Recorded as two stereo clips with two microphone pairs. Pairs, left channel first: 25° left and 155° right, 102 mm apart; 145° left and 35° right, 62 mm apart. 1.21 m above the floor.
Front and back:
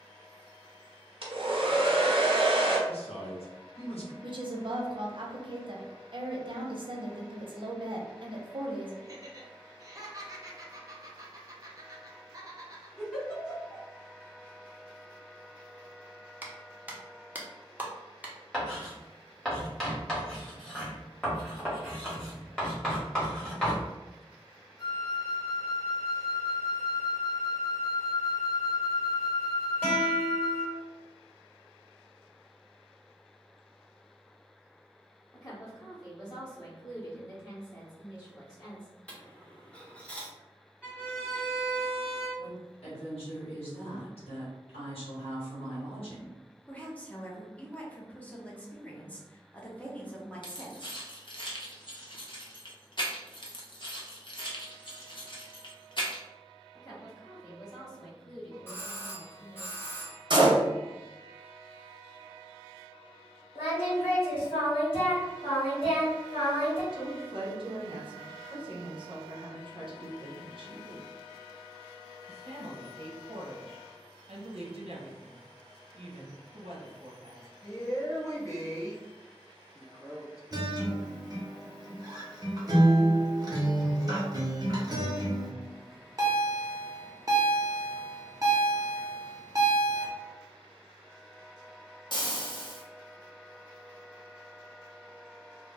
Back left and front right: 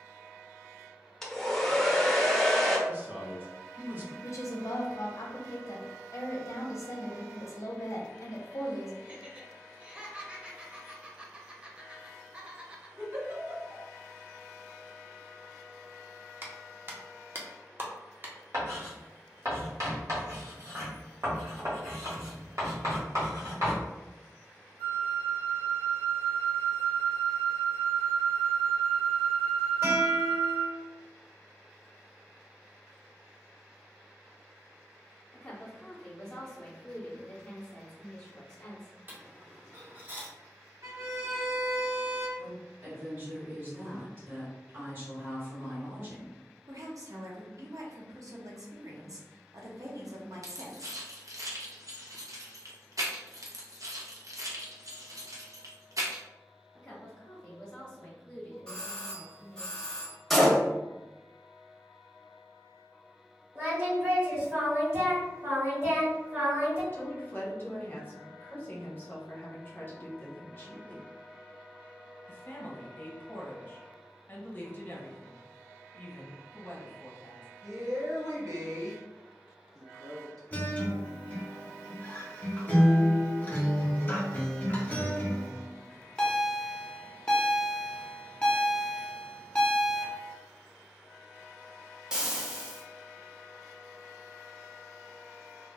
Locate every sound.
1.2 s a hair dryer: 130° right, 0.6 m
2.9 s a man speaking: 25° left, 0.8 m
4.2 s a woman speaking: 175° left, 0.6 m
9.0 s laughter: 105° right, 0.7 m
13.0 s a giggle: 55° right, 1.6 m
16.4 s a clap: 90° right, 0.5 m
18.5 s writing: 60° right, 1.1 m
24.8 s a flute: 115° left, 0.7 m
29.8 s a guitar: 45° right, 1.4 m
35.3 s a woman speaking: 70° left, 0.7 m
39.1 s a dropped coin: 50° right, 0.5 m
40.8 s a violin: 55° right, 1.4 m
42.4 s a woman speaking: 5° left, 1.2 m
46.7 s a woman speaking: 55° right, 0.6 m
50.4 s keys jangling: 10° right, 0.5 m
56.7 s a woman speaking: 80° left, 0.9 m
58.7 s a doorbell: 80° left, 0.6 m
60.3 s a door slam: 130° right, 0.7 m
63.5 s singing: 5° left, 1.2 m
66.9 s a woman speaking: 165° right, 0.9 m
72.3 s a man speaking: 160° right, 0.8 m
77.6 s a woman speaking: 30° right, 0.8 m
80.5 s a guitar: 165° right, 0.7 m
85.6 s a bell: 155° right, 0.7 m
92.1 s frying: 40° left, 0.5 m